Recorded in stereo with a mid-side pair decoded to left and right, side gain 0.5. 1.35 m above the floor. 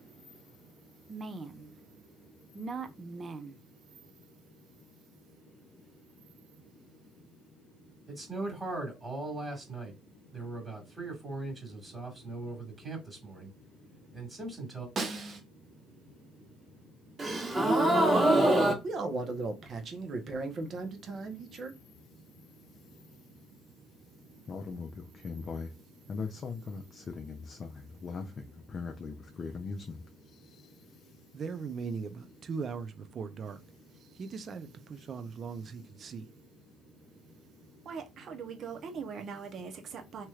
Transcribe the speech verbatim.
Man, not men. It snowed hard all last night. There were about three or four inches of soft snow over the camp this morning, and Simpson told... Oh. We all want a little patching and repairing from time to time, he chirped. An automobile came by, and I saw Dot sitting inside, laughing, apparently with great amusement. There remaining about two hours before dark, he decided to push on as long as he could see. Why, how do we go anywhere nowadays except by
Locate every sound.
1.1 s a woman speaking: 35° right, 0.7 m
8.1 s a man speaking: 20° right, 1.9 m
15.0 s a snare drum: 40° right, 0.9 m
17.2 s a gasp: 25° right, 1.6 m
18.8 s a man speaking: 45° right, 1.0 m
24.5 s a man speaking: 40° left, 0.5 m
31.3 s a man speaking: 45° right, 0.6 m
37.9 s a woman speaking: 50° right, 0.8 m